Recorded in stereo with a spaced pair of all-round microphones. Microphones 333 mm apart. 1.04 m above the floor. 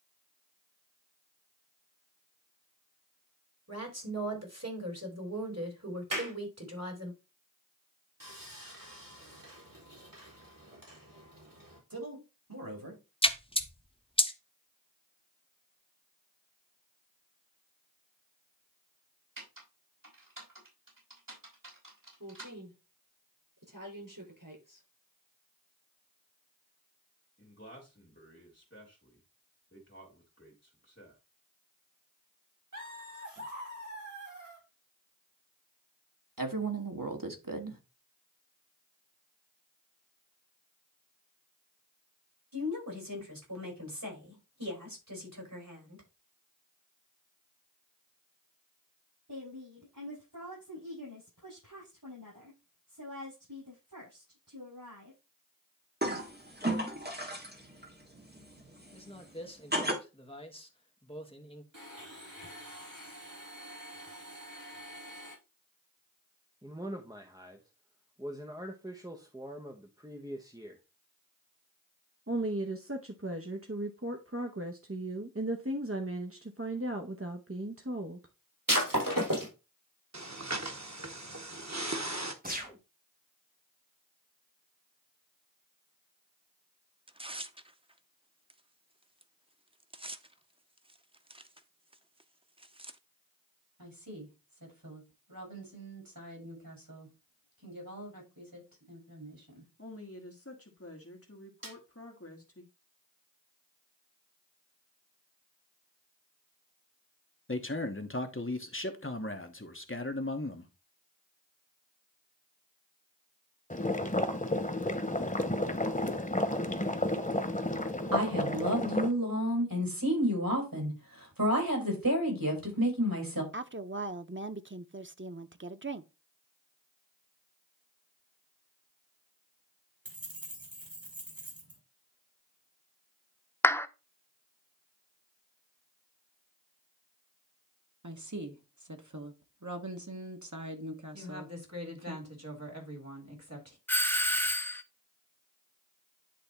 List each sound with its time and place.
3.7 s a woman speaking: 50° right (ahead or behind), 3 m
6.1 s a clap: 70° right (ahead or behind), 3.5 m
8.2 s sawing: 75° right (ahead or behind), 3.5 m
11.9 s a man speaking: 80° right, 3 m
13.2 s a splash: 15° left (ahead or behind), 0.7 m
19.4 s typing on a keyboard: 75° right (ahead or behind), 4 m
22.2 s a woman speaking: 75° right (ahead or behind), 5 m
27.4 s a man speaking: 35° left (ahead or behind), 2.5 m
32.7 s laughter: 60° right (ahead or behind), 3.5 m
36.4 s a woman speaking: 75° right (ahead or behind), 1.7 m
42.5 s a woman speaking: 85° right, 5.5 m
49.3 s a woman speaking: 75° right (ahead or behind), 6.5 m
56.0 s a toilet flushing: 30° right (ahead or behind), 1.6 m
58.9 s a man speaking: 15° left (ahead or behind), 1.7 m
61.7 s a blender: 75° right (ahead or behind), 5 m
66.6 s a man speaking: 10° right (ahead or behind), 1.0 m
72.3 s a woman speaking: 40° right (ahead or behind), 0.9 m
78.7 s breaking glass: 80° right, 5 m
80.1 s breathing: 55° right (ahead or behind), 1.0 m
82.4 s a gunshot: 25° right (ahead or behind), 2 m
87.1 s tearing paper: 15° right (ahead or behind), 0.5 m
93.8 s a woman speaking: 85° right, 6 m
99.8 s a woman speaking: 40° left (ahead or behind), 1.8 m
101.6 s a snare drum: 80° right, 1.5 m
107.5 s a man speaking: 40° left (ahead or behind), 1.1 m
113.7 s boiling: 25° left (ahead or behind), 0.8 m
118.1 s a woman speaking: 85° right, 4.5 m
123.5 s a woman speaking: 35° right (ahead or behind), 0.5 m
130.1 s keys jangling: 85° right, 2.5 m
133.6 s a clap: 5° left (ahead or behind), 0.5 m
138.0 s a woman speaking: 60° right (ahead or behind), 1.3 m
141.1 s a woman speaking: 50° right (ahead or behind), 3 m
143.9 s a doorbell: 5° left (ahead or behind), 0.7 m